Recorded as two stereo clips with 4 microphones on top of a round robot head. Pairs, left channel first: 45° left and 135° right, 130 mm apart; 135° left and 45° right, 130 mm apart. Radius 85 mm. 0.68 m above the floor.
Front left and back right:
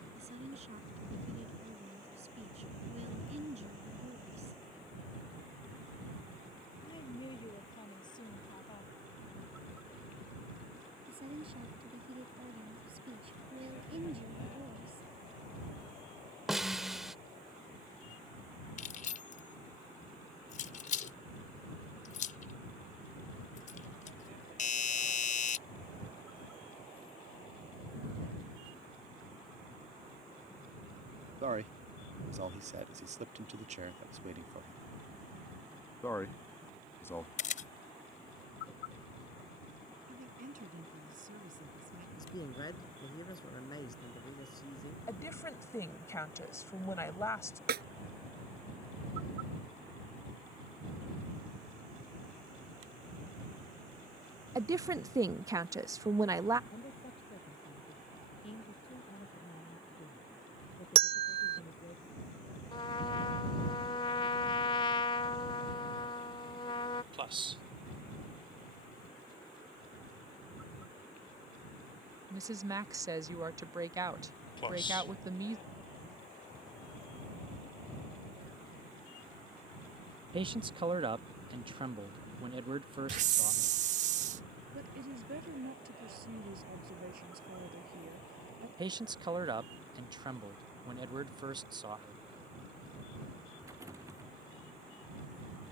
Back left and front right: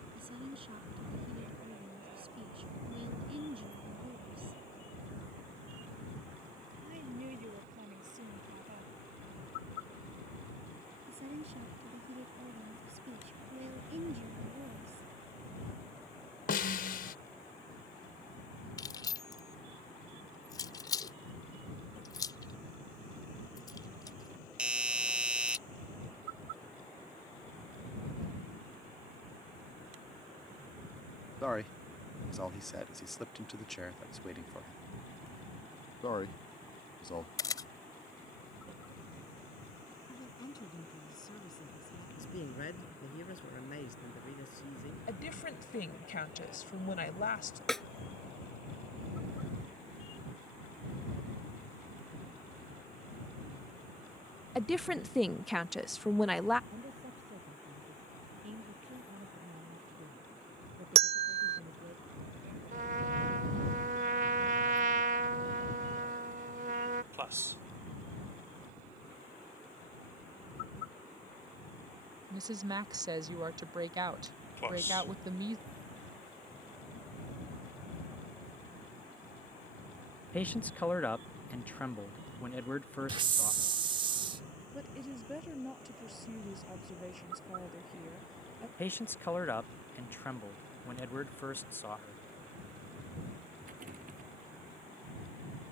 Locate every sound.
0.1 s a woman speaking: 95° right
6.8 s a woman speaking: 15° right
11.1 s a woman speaking: 85° right
16.5 s a snare drum: 135° left
18.8 s keys jangling: 70° left
24.6 s a doorbell: 35° left
31.4 s a man speaking: 135° right
36.0 s a man speaking: 105° left
37.4 s a camera shutter: 70° left
40.1 s a woman speaking: 165° right
42.2 s a man speaking: 105° left
45.1 s a woman speaking: 115° left
47.7 s a snare drum: 140° right
54.5 s a woman speaking: 130° right
56.7 s a woman speaking: 5° right
61.0 s a bell: 90° right
62.7 s a trumpet: 15° right
67.1 s a man speaking: 110° right
72.3 s a woman speaking: 85° right
74.6 s a man speaking: 70° left
80.3 s a man speaking: 150° right
83.1 s a hiss: 100° right
84.7 s a woman speaking: 135° right
88.8 s a man speaking: 160° right
93.6 s a rattle: 70° right